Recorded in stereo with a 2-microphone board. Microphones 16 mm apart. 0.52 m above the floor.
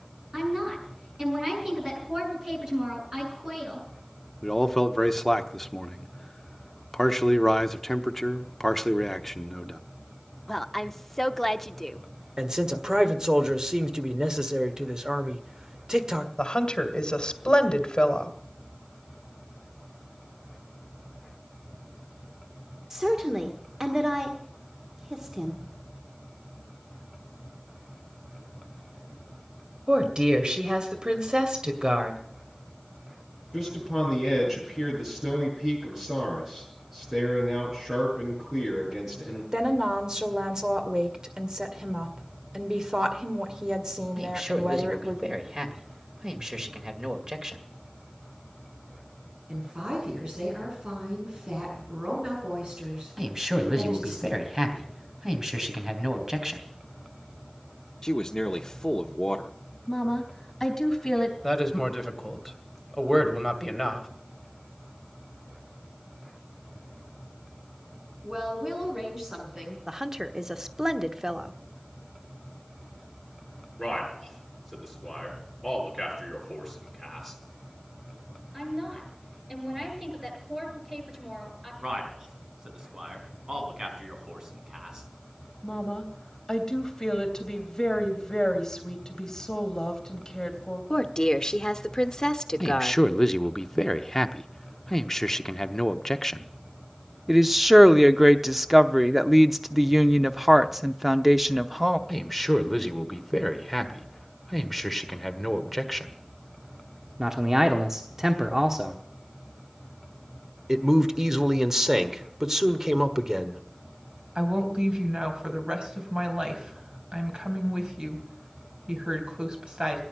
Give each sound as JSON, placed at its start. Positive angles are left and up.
{"t": 0.3, "sound": "a woman speaking", "side_deg": -40, "distance_m": 7.0}
{"t": 4.4, "sound": "a man speaking", "side_deg": 10, "distance_m": 1.0}
{"t": 10.5, "sound": "a woman speaking", "side_deg": 10, "distance_m": 0.8}
{"t": 12.4, "sound": "a man speaking", "side_deg": -50, "distance_m": 1.6}
{"t": 16.4, "sound": "a woman speaking", "side_deg": 60, "distance_m": 1.8}
{"t": 22.9, "sound": "a woman speaking", "side_deg": -40, "distance_m": 1.6}
{"t": 29.9, "sound": "a woman speaking", "side_deg": -65, "distance_m": 1.9}
{"t": 33.5, "sound": "a man speaking", "side_deg": -30, "distance_m": 8.0}
{"t": 39.5, "sound": "a woman speaking", "side_deg": -50, "distance_m": 2.0}
{"t": 44.2, "sound": "a man speaking", "side_deg": -40, "distance_m": 2.0}
{"t": 49.5, "sound": "a woman speaking", "side_deg": -75, "distance_m": 6.0}
{"t": 53.2, "sound": "a man speaking", "side_deg": -30, "distance_m": 3.0}
{"t": 58.0, "sound": "a man speaking", "side_deg": 30, "distance_m": 0.8}
{"t": 59.9, "sound": "a woman speaking", "side_deg": 20, "distance_m": 3.0}
{"t": 61.4, "sound": "a woman speaking", "side_deg": 0, "distance_m": 2.0}
{"t": 68.2, "sound": "a woman speaking", "side_deg": -40, "distance_m": 6.5}
{"t": 69.9, "sound": "a woman speaking", "side_deg": -30, "distance_m": 0.9}
{"t": 73.8, "sound": "a man speaking", "side_deg": -10, "distance_m": 6.5}
{"t": 78.5, "sound": "a woman speaking", "side_deg": -20, "distance_m": 7.5}
{"t": 81.8, "sound": "a man speaking", "side_deg": -50, "distance_m": 4.5}
{"t": 85.6, "sound": "a woman speaking", "side_deg": 25, "distance_m": 3.0}
{"t": 90.9, "sound": "a woman speaking", "side_deg": 45, "distance_m": 1.0}
{"t": 92.6, "sound": "a man speaking", "side_deg": 20, "distance_m": 0.7}
{"t": 97.3, "sound": "a woman speaking", "side_deg": -15, "distance_m": 0.8}
{"t": 102.1, "sound": "a man speaking", "side_deg": -5, "distance_m": 1.6}
{"t": 107.2, "sound": "a man speaking", "side_deg": -30, "distance_m": 1.1}
{"t": 110.7, "sound": "a man speaking", "side_deg": -35, "distance_m": 1.4}
{"t": 114.3, "sound": "a woman speaking", "side_deg": -70, "distance_m": 3.5}